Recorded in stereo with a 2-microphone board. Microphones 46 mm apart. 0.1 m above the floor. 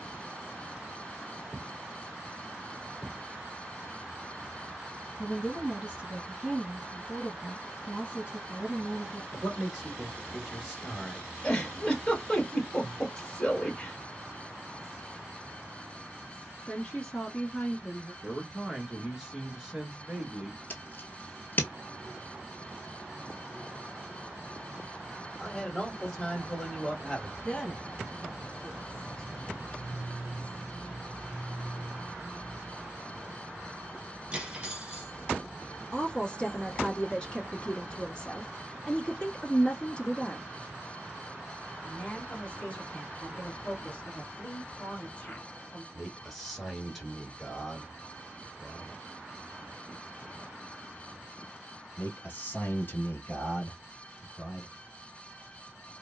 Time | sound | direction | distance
5.2 | a woman speaking | 25° right (ahead or behind) | 2.0 m
9.3 | a man speaking | 5° right (ahead or behind) | 1.7 m
11.4 | a giggle | 15° left (ahead or behind) | 1.7 m
16.7 | a woman speaking | 20° left (ahead or behind) | 1.1 m
18.2 | a man speaking | 10° right (ahead or behind) | 1.3 m
20.7 | scissors | 40° left (ahead or behind) | 0.8 m
25.4 | a man speaking | 10° left (ahead or behind) | 1.6 m
27.4 | a woman speaking | 15° left (ahead or behind) | 2.0 m
34.3 | cutlery clinking | 20° right (ahead or behind) | 0.8 m
35.9 | a woman speaking | 20° left (ahead or behind) | 1.1 m
41.8 | a woman speaking | 25° left (ahead or behind) | 1.7 m
45.9 | a man speaking | centre (ahead or behind) | 1.3 m
52.0 | a man speaking | 40° left (ahead or behind) | 1.6 m